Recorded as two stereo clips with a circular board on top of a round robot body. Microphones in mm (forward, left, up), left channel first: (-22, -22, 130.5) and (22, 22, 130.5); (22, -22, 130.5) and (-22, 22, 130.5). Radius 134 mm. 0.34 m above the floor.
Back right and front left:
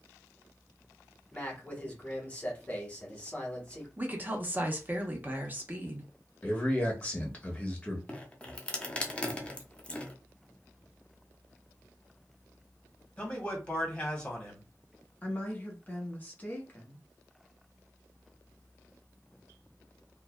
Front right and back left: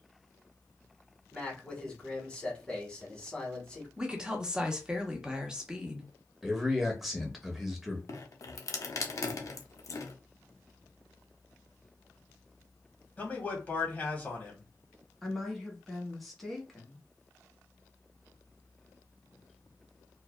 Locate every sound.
1.3 s a man speaking: 95° right, 1.4 m
4.0 s a woman speaking: 70° left, 0.9 m
6.4 s a man speaking: 140° right, 0.9 m
8.1 s dripping: 65° right, 0.6 m
13.2 s a man speaking: 80° right, 1.4 m
15.2 s a woman speaking: 130° right, 1.2 m